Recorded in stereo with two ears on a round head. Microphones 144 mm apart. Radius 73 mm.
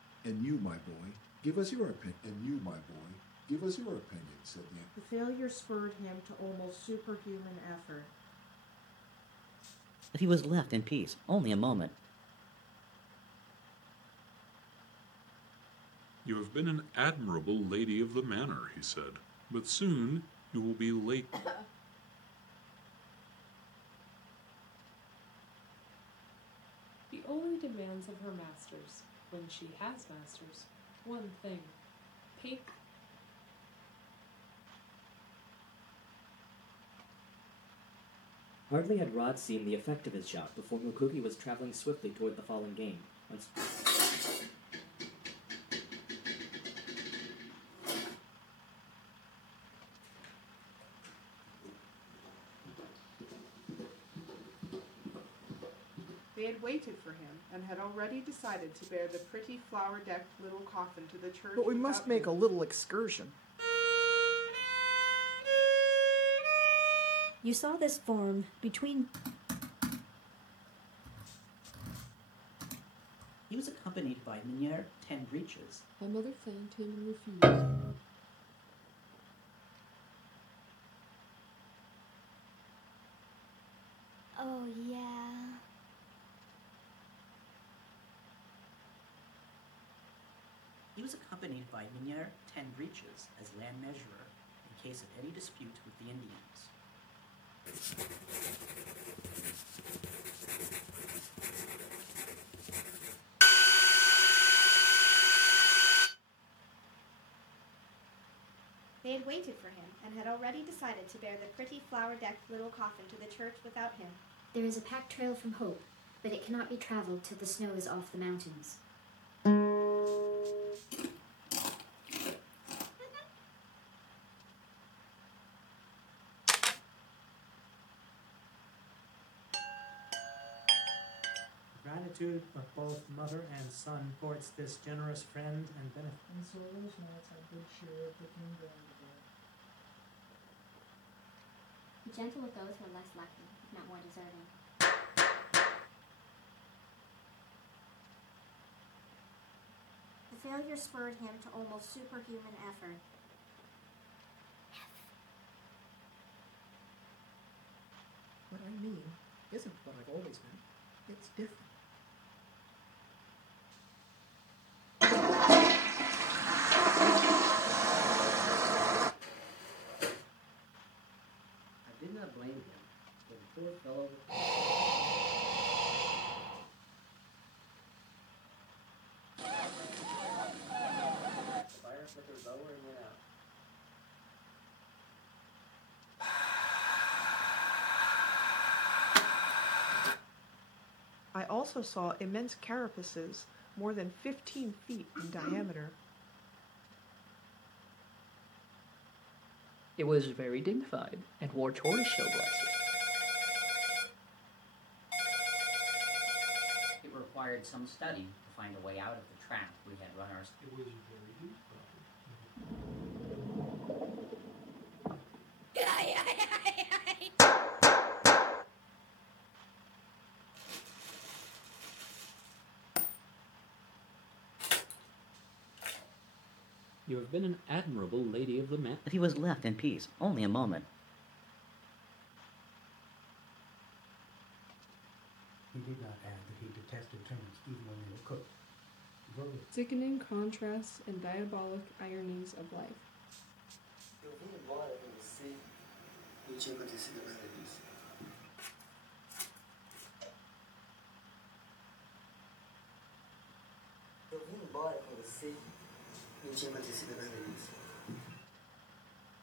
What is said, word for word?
And you, my boy, give us your opinion. And you, my boy, give us your opinion, said the... The failure spurred him to almost superhuman effort. But he was left in peace only a moment. You have been an admirable lady of the manor, he said, but soon you will be late. He only demands of her masters, when she has masters, one thing, pink. Hardly had Rod seen the effect of his shot before Mukugi was traveling swiftly toward the fallen game. Once They had waited for him, and had already decided to bear the pretty flower-decked little coffin to the church. But we must make him. a little excursion. You saw this form between... He was accompanied by Meunier Ten Breeches. My mother thanked him and refused. Oh, yeah... He was accompanied by Meunier Ten Breeches as land measurer in case of any dispute with the Indians. They had waited for him, and had already decided to bear the pretty flower-decked little coffin to the church without him. There is a pack trail from Hope, but it cannot be traveled till the snow is off the mountains. Gratitude of both mother and son towards this generous friend and benefit. And so those knights had good cheer of looking ground again. Be gentle with those who are less lucky, if not more deserving. The failure spurred him to almost superhuman effort. What I mean isn't what I've always meant. It's different. I did not blame him, for the poor fellow... The fire flickered lower and went out. I also saw immense carapaces, more than fifteen feet in diameter. It was very dignified, and wore tortoiseshell glasses. It required some study to find a way out of the trap we had run ourselves. It was very dignified. You have been an admirable lady of the man. But he was left in peace only a moment. He did not add that he detested turnips even when they were cooked. Verbally. Sickening contrasts and diabolic ironies of life. Eu vim embora com você e não tinha acontecido nada disso. Eu vim embora com você. Não tinha acontecido nada disso.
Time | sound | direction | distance
0.2 | a man speaking | 75° left (ahead or behind) | 1.2 m
2.2 | a man speaking | 25° left (ahead or behind) | 1.9 m
5.0 | a woman speaking | 75° left (ahead or behind) | 1.6 m
10.1 | a man speaking | 35° right (ahead or behind) | 0.6 m
16.2 | a man speaking | 85° right | 0.7 m
21.3 | a cough | 20° left (ahead or behind) | 1.0 m
27.1 | a woman speaking | 35° left (ahead or behind) | 2 m
32.7 | chopping | 15° left (ahead or behind) | 4.5 m
38.7 | a man speaking | 55° left (ahead or behind) | 1.4 m
43.6 | dishes clattering | 20° left (ahead or behind) | 7.5 m
49.6 | footsteps | 55° left (ahead or behind) | 5 m
56.4 | a woman speaking | 35° right (ahead or behind) | 2 m
61.6 | a woman speaking | 15° right (ahead or behind) | 0.7 m
63.6 | a violin | 85° right | 1.6 m
67.4 | a woman speaking | 40° right (ahead or behind) | 0.8 m
69.1 | typing on a keyboard | 30° right (ahead or behind) | 3 m
73.5 | a man speaking | 40° left (ahead or behind) | 1.6 m
76.0 | a woman speaking | 30° right (ahead or behind) | 1.3 m
77.4 | a piano | 10° right (ahead or behind) | 0.9 m
84.3 | a woman speaking | 40° right (ahead or behind) | 0.7 m
91.0 | a man speaking | 75° right (ahead or behind) | 2 m
97.7 | writing | 55° left (ahead or behind) | 0.9 m
103.4 | a drill | 15° left (ahead or behind) | 1.0 m
109.0 | a woman speaking | 40° right (ahead or behind) | 2 m
114.5 | a woman speaking | 70° right (ahead or behind) | 3 m
119.5 | a guitar | 50° left (ahead or behind) | 0.5 m
120.9 | chewing | 55° left (ahead or behind) | 2 m
123.0 | a giggle | 70° right (ahead or behind) | 7.5 m
126.5 | a camera shutter | centre (ahead or behind) | 0.6 m
129.5 | a chime | 45° right (ahead or behind) | 1.1 m
131.7 | a man speaking | 85° right | 2.5 m
136.3 | a woman speaking | 75° left (ahead or behind) | 6 m
142.1 | a woman speaking | 20° left (ahead or behind) | 7.5 m
144.8 | a gunshot | 75° left (ahead or behind) | 0.6 m
150.3 | a woman speaking | 20° right (ahead or behind) | 2.5 m
154.7 | whispering | centre (ahead or behind) | 1.5 m
158.5 | a man speaking | 65° right (ahead or behind) | 1.4 m
165.0 | a toilet flushing | 15° right (ahead or behind) | 0.5 m
169.2 | a sliding door | 50° left (ahead or behind) | 3.5 m
171.9 | a man speaking | 75° right (ahead or behind) | 1.7 m
174.3 | breathing | 60° right (ahead or behind) | 6.5 m
179.4 | a bird | 30° right (ahead or behind) | 0.9 m
181.7 | a man speaking | 20° right (ahead or behind) | 5.5 m
186.2 | breathing | 30° left (ahead or behind) | 1.2 m
189.2 | keys jangling | 85° right | 0.8 m
191.3 | a woman speaking | 10° left (ahead or behind) | 1.0 m
195.2 | throat clearing | 25° left (ahead or behind) | 8 m
200.0 | a man speaking | 5° right (ahead or behind) | 1.1 m
201.8 | a ringtone | 35° left (ahead or behind) | 6.5 m
207.0 | a man speaking | 30° left (ahead or behind) | 7 m
210.6 | a man speaking | 45° right (ahead or behind) | 5 m
212.6 | a splash | 20° right (ahead or behind) | 1.7 m
215.8 | laughter | 45° right (ahead or behind) | 0.9 m
217.4 | a gunshot | 20° left (ahead or behind) | 0.6 m
220.5 | crumpling | 45° right (ahead or behind) | 5 m
223.0 | a dropped coin | 55° left (ahead or behind) | 1.5 m
224.6 | crushing | 40° left (ahead or behind) | 5 m
227.1 | a man speaking | 45° right (ahead or behind) | 0.6 m
229.1 | a man speaking | 5° left (ahead or behind) | 0.9 m
235.7 | a man speaking | 25° left (ahead or behind) | 7.5 m
239.7 | a woman speaking | 55° left (ahead or behind) | 1.4 m
244.2 | a man speaking | 65° right (ahead or behind) | 4 m
248.6 | scissors | 15° left (ahead or behind) | 1.6 m
250.2 | a cowbell | 70° right (ahead or behind) | 6.5 m
254.3 | a man speaking | 15° left (ahead or behind) | 6 m